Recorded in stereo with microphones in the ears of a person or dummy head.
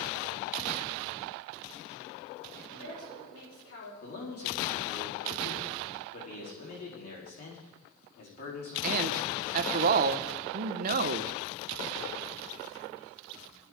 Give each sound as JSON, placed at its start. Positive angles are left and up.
{"t": 2.7, "sound": "a woman speaking", "side_deg": 80, "distance_m": 5.5}
{"t": 4.0, "sound": "a man speaking", "side_deg": 50, "distance_m": 4.5}
{"t": 8.8, "sound": "a man speaking", "side_deg": -45, "distance_m": 0.8}